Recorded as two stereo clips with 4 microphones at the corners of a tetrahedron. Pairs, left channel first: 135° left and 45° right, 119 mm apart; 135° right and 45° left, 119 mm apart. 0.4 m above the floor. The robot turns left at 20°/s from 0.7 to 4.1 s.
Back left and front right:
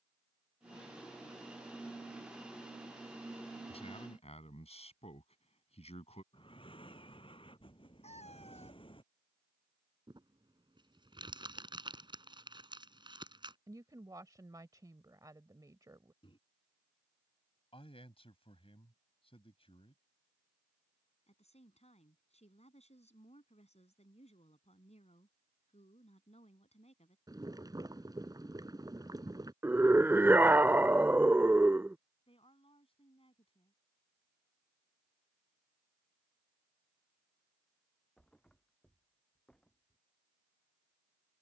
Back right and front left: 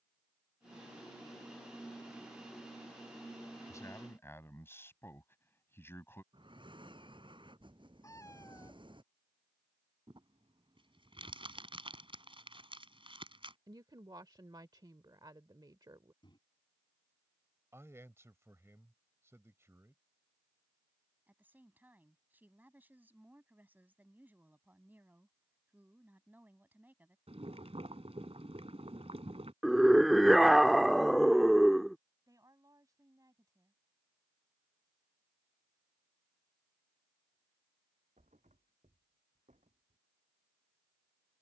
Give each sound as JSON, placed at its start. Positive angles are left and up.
{"t": 3.7, "sound": "a man speaking", "azimuth_deg": 165}
{"t": 6.3, "sound": "breathing", "azimuth_deg": 90}
{"t": 8.0, "sound": "a cat meowing", "azimuth_deg": 160}
{"t": 10.1, "sound": "crumpling", "azimuth_deg": 5}
{"t": 13.7, "sound": "a woman speaking", "azimuth_deg": 0}
{"t": 16.2, "sound": "a microwave", "azimuth_deg": 175}
{"t": 17.7, "sound": "a man speaking", "azimuth_deg": 110}
{"t": 21.3, "sound": "a woman speaking", "azimuth_deg": 120}
{"t": 27.3, "sound": "boiling", "azimuth_deg": 15}
{"t": 29.6, "sound": "a scream", "azimuth_deg": -45}
{"t": 32.3, "sound": "a woman speaking", "azimuth_deg": 105}
{"t": 38.2, "sound": "a thud", "azimuth_deg": 55}